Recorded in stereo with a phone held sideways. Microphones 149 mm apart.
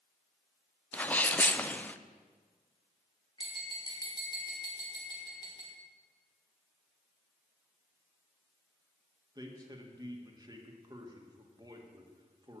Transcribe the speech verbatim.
Things had indeed been shaping Persian for boyhood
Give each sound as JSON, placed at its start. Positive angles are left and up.
{"t": 0.9, "sound": "a sneeze", "side_deg": 10, "distance_m": 0.6}
{"t": 3.4, "sound": "tapping", "side_deg": 30, "distance_m": 3.5}
{"t": 9.3, "sound": "a man speaking", "side_deg": -25, "distance_m": 1.7}